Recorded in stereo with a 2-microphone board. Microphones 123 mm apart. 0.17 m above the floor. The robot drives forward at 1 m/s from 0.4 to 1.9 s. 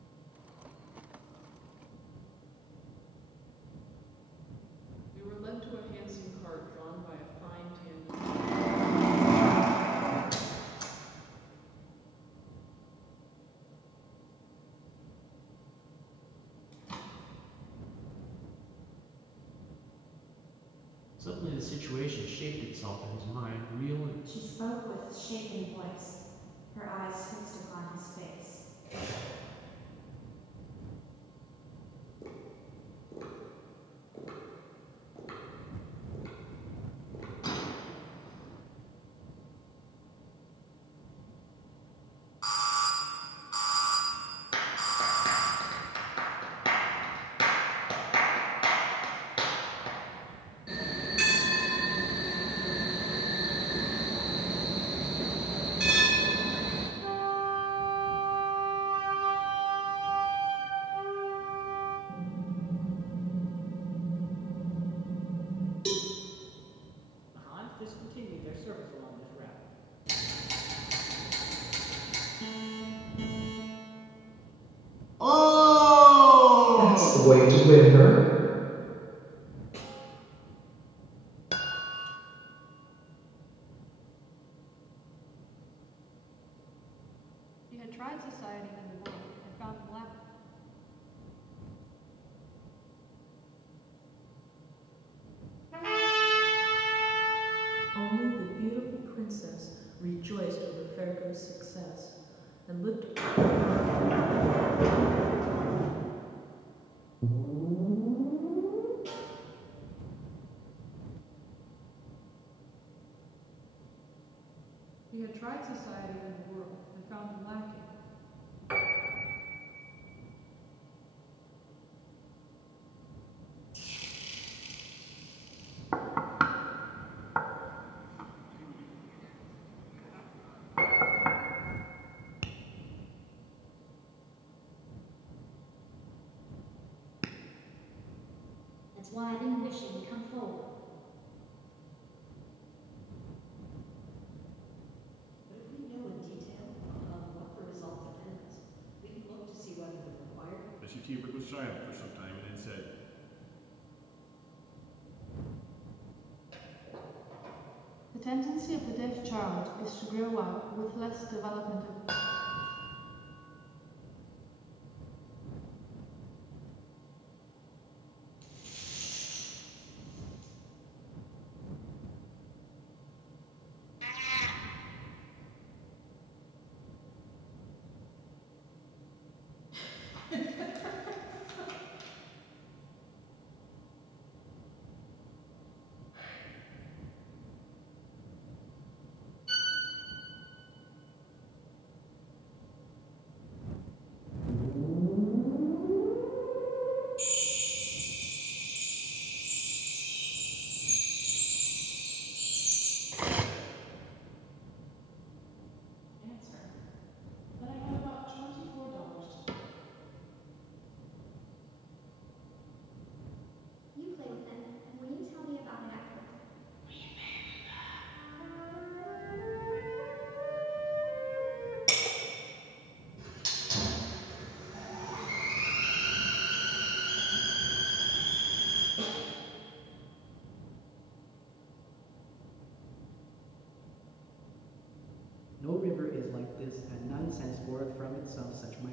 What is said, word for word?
We were led to a handsome cart drawn by a fine tandem. Suddenly the situation shaped itself in his mind, real and... She spoke with shaken voice, her eyes fixed upon his face. Discontinued their service along this route. Oh! That's the way to win her. She had tried society and the world and found them lavish. Only the beautiful princess rejoiced over Fergo's success and looked. She had tried society and the world and found them lacking. That's why I didn't wish him to come forward. But if we know in detail upon what the result depends, we can look to see whether the required... Bessie Tiebert was silent for some time and then said, "The tendency of the deaf child is to grow up with less development of..." Answer that I had about twenty-four dollars to... You play with them, and when you tell me about it afterward... No river is like this, and none sends forth from itself such mighty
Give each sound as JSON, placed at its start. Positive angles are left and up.
{"t": 5.1, "sound": "a woman speaking", "side_deg": 10, "distance_m": 3.0}
{"t": 8.1, "sound": "a zipper", "side_deg": 25, "distance_m": 2.5}
{"t": 10.3, "sound": "a squeak", "side_deg": 35, "distance_m": 1.4}
{"t": 16.7, "sound": "a microwave", "side_deg": 10, "distance_m": 1.3}
{"t": 21.2, "sound": "a man speaking", "side_deg": -10, "distance_m": 1.3}
{"t": 24.2, "sound": "a woman speaking", "side_deg": 40, "distance_m": 2.0}
{"t": 28.9, "sound": "cutlery clinking", "side_deg": 65, "distance_m": 2.5}
{"t": 32.2, "sound": "tapping", "side_deg": 30, "distance_m": 2.5}
{"t": 37.4, "sound": "a gunshot", "side_deg": 35, "distance_m": 0.5}
{"t": 42.4, "sound": "a doorbell", "side_deg": 30, "distance_m": 1.8}
{"t": 44.5, "sound": "a clap", "side_deg": 40, "distance_m": 1.8}
{"t": 50.7, "sound": "a bell", "side_deg": -5, "distance_m": 1.6}
{"t": 57.0, "sound": "a flute", "side_deg": -45, "distance_m": 1.1}
{"t": 62.1, "sound": "typing on a keyboard", "side_deg": 70, "distance_m": 3.0}
{"t": 65.8, "sound": "a cowbell", "side_deg": 10, "distance_m": 2.5}
{"t": 67.3, "sound": "a man speaking", "side_deg": -40, "distance_m": 1.9}
{"t": 70.1, "sound": "ticking", "side_deg": -70, "distance_m": 2.5}
{"t": 72.4, "sound": "an alarm", "side_deg": 55, "distance_m": 1.6}
{"t": 75.2, "sound": "a shout", "side_deg": -5, "distance_m": 1.1}
{"t": 76.8, "sound": "a woman speaking", "side_deg": 35, "distance_m": 4.0}
{"t": 79.7, "sound": "a snare drum", "side_deg": 65, "distance_m": 1.8}
{"t": 81.5, "sound": "a chime", "side_deg": 60, "distance_m": 0.8}
{"t": 87.7, "sound": "a woman speaking", "side_deg": 10, "distance_m": 1.1}
{"t": 89.0, "sound": "a cupboard door", "side_deg": 0, "distance_m": 1.3}
{"t": 95.7, "sound": "a trumpet", "side_deg": 10, "distance_m": 3.0}
{"t": 98.0, "sound": "a woman speaking", "side_deg": -20, "distance_m": 2.0}
{"t": 103.2, "sound": "a sliding door", "side_deg": 0, "distance_m": 3.5}
{"t": 107.2, "sound": "a whoosh", "side_deg": 25, "distance_m": 1.1}
{"t": 109.0, "sound": "a snare drum", "side_deg": -70, "distance_m": 4.0}
{"t": 115.1, "sound": "a woman speaking", "side_deg": -30, "distance_m": 2.0}
{"t": 118.7, "sound": "a piano", "side_deg": -10, "distance_m": 1.7}
{"t": 123.7, "sound": "frying", "side_deg": 55, "distance_m": 1.3}
{"t": 125.9, "sound": "knocking", "side_deg": -5, "distance_m": 0.7}
{"t": 130.8, "sound": "a piano", "side_deg": -60, "distance_m": 4.0}
{"t": 132.4, "sound": "tapping", "side_deg": -20, "distance_m": 0.5}
{"t": 138.9, "sound": "a woman speaking", "side_deg": -55, "distance_m": 3.0}
{"t": 145.5, "sound": "a man speaking", "side_deg": 60, "distance_m": 4.5}
{"t": 150.8, "sound": "a man speaking", "side_deg": -15, "distance_m": 1.4}
{"t": 156.5, "sound": "a toilet flushing", "side_deg": -45, "distance_m": 4.0}
{"t": 158.1, "sound": "a woman speaking", "side_deg": 10, "distance_m": 1.0}
{"t": 162.1, "sound": "a chime", "side_deg": 15, "distance_m": 2.5}
{"t": 168.4, "sound": "a rattle", "side_deg": 10, "distance_m": 2.5}
{"t": 174.0, "sound": "a cat meowing", "side_deg": 70, "distance_m": 0.6}
{"t": 179.7, "sound": "a giggle", "side_deg": 30, "distance_m": 1.9}
{"t": 186.1, "sound": "whispering", "side_deg": 35, "distance_m": 1.3}
{"t": 189.5, "sound": "a violin", "side_deg": 5, "distance_m": 4.0}
{"t": 194.5, "sound": "a whoosh", "side_deg": 70, "distance_m": 2.5}
{"t": 197.2, "sound": "a drill", "side_deg": 50, "distance_m": 4.0}
{"t": 203.1, "sound": "cutlery clinking", "side_deg": -15, "distance_m": 0.6}
{"t": 206.2, "sound": "a woman speaking", "side_deg": 50, "distance_m": 2.5}
{"t": 209.5, "sound": "a cupboard door", "side_deg": -65, "distance_m": 0.9}
{"t": 213.9, "sound": "a woman speaking", "side_deg": -35, "distance_m": 3.0}
{"t": 216.5, "sound": "whispering", "side_deg": 45, "distance_m": 2.5}
{"t": 218.1, "sound": "a flute", "side_deg": -30, "distance_m": 2.0}
{"t": 221.9, "sound": "breaking glass", "side_deg": 25, "distance_m": 1.7}
{"t": 223.2, "sound": "a hiss", "side_deg": -35, "distance_m": 3.0}
{"t": 229.0, "sound": "a snare drum", "side_deg": -55, "distance_m": 4.0}
{"t": 235.6, "sound": "a man speaking", "side_deg": 10, "distance_m": 1.6}